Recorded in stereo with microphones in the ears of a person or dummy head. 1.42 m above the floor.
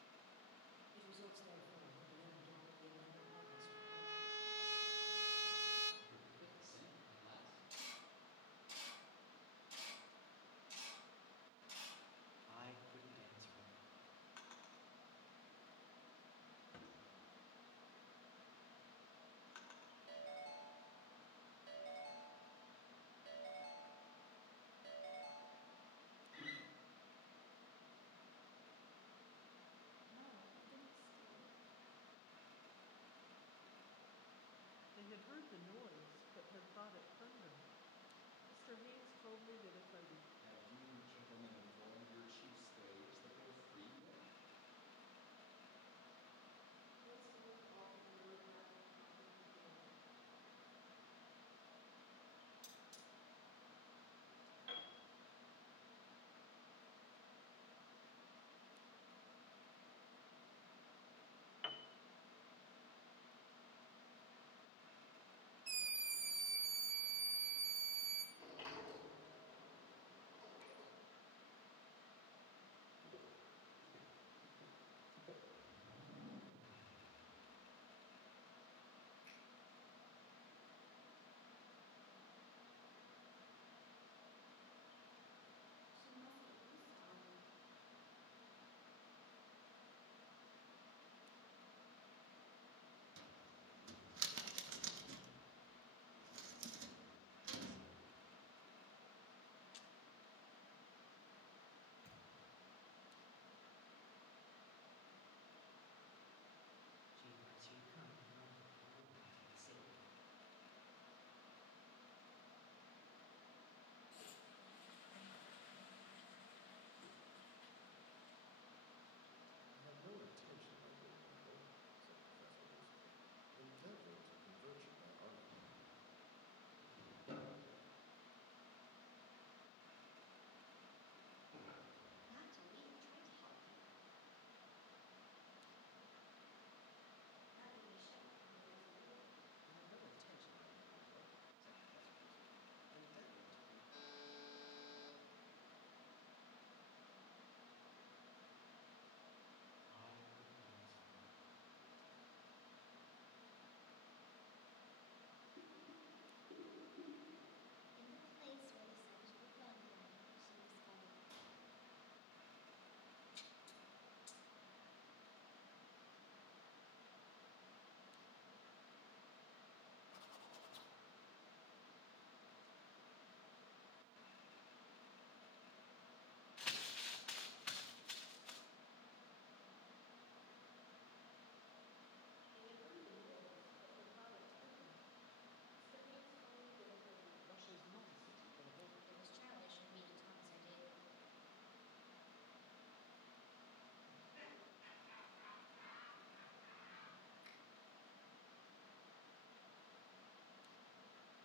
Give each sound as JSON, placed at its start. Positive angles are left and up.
{"t": 0.9, "sound": "a woman speaking", "side_deg": -40, "distance_m": 2.5}
{"t": 3.2, "sound": "a trumpet", "side_deg": -15, "distance_m": 0.6}
{"t": 6.0, "sound": "a man speaking", "side_deg": -75, "distance_m": 1.5}
{"t": 7.7, "sound": "a camera shutter", "side_deg": -35, "distance_m": 4.0}
{"t": 12.5, "sound": "a man speaking", "side_deg": -15, "distance_m": 1.4}
{"t": 14.4, "sound": "a drawer", "side_deg": 10, "distance_m": 1.5}
{"t": 20.1, "sound": "a ringtone", "side_deg": -55, "distance_m": 0.9}
{"t": 26.3, "sound": "a guitar", "side_deg": -5, "distance_m": 1.7}
{"t": 30.1, "sound": "a woman speaking", "side_deg": -45, "distance_m": 1.4}
{"t": 35.0, "sound": "a woman speaking", "side_deg": 10, "distance_m": 0.6}
{"t": 40.4, "sound": "a man speaking", "side_deg": -30, "distance_m": 4.5}
{"t": 47.0, "sound": "a woman speaking", "side_deg": -60, "distance_m": 2.0}
{"t": 52.6, "sound": "cutlery clinking", "side_deg": -25, "distance_m": 3.5}
{"t": 54.7, "sound": "a piano", "side_deg": -75, "distance_m": 1.8}
{"t": 61.6, "sound": "a piano", "side_deg": -5, "distance_m": 0.6}
{"t": 65.7, "sound": "a scream", "side_deg": -55, "distance_m": 1.9}
{"t": 68.3, "sound": "a sliding door", "side_deg": -15, "distance_m": 2.5}
{"t": 73.0, "sound": "footsteps", "side_deg": -50, "distance_m": 2.0}
{"t": 75.5, "sound": "a whoosh", "side_deg": -40, "distance_m": 1.0}
{"t": 79.2, "sound": "a finger snap", "side_deg": -35, "distance_m": 3.5}
{"t": 85.9, "sound": "a woman speaking", "side_deg": -15, "distance_m": 5.0}
{"t": 93.2, "sound": "a cupboard door", "side_deg": -65, "distance_m": 0.8}
{"t": 99.7, "sound": "a camera shutter", "side_deg": 30, "distance_m": 0.6}
{"t": 102.0, "sound": "a thud", "side_deg": -20, "distance_m": 3.5}
{"t": 107.2, "sound": "a man speaking", "side_deg": -40, "distance_m": 5.0}
{"t": 114.1, "sound": "a toilet flushing", "side_deg": 30, "distance_m": 0.6}
{"t": 119.7, "sound": "a man speaking", "side_deg": -50, "distance_m": 1.0}
{"t": 125.5, "sound": "a drawer", "side_deg": -35, "distance_m": 3.5}
{"t": 132.3, "sound": "a woman speaking", "side_deg": -25, "distance_m": 3.5}
{"t": 137.5, "sound": "a woman speaking", "side_deg": -65, "distance_m": 3.0}
{"t": 139.7, "sound": "a man speaking", "side_deg": 70, "distance_m": 1.0}
{"t": 143.9, "sound": "a buzzer", "side_deg": 35, "distance_m": 1.6}
{"t": 149.9, "sound": "a man speaking", "side_deg": -30, "distance_m": 4.0}
{"t": 155.6, "sound": "boiling", "side_deg": -65, "distance_m": 2.5}
{"t": 158.0, "sound": "a woman speaking", "side_deg": 30, "distance_m": 1.8}
{"t": 161.3, "sound": "a gunshot", "side_deg": -50, "distance_m": 1.8}
{"t": 163.3, "sound": "a splash", "side_deg": 40, "distance_m": 1.8}
{"t": 170.1, "sound": "a zipper", "side_deg": 50, "distance_m": 3.0}
{"t": 176.6, "sound": "crumpling", "side_deg": 5, "distance_m": 1.3}
{"t": 182.5, "sound": "a woman speaking", "side_deg": -30, "distance_m": 3.5}
{"t": 187.4, "sound": "a man speaking", "side_deg": 15, "distance_m": 0.9}
{"t": 189.1, "sound": "a woman speaking", "side_deg": 35, "distance_m": 3.0}
{"t": 194.1, "sound": "laughter", "side_deg": -70, "distance_m": 4.5}
{"t": 197.4, "sound": "a finger snap", "side_deg": -35, "distance_m": 1.9}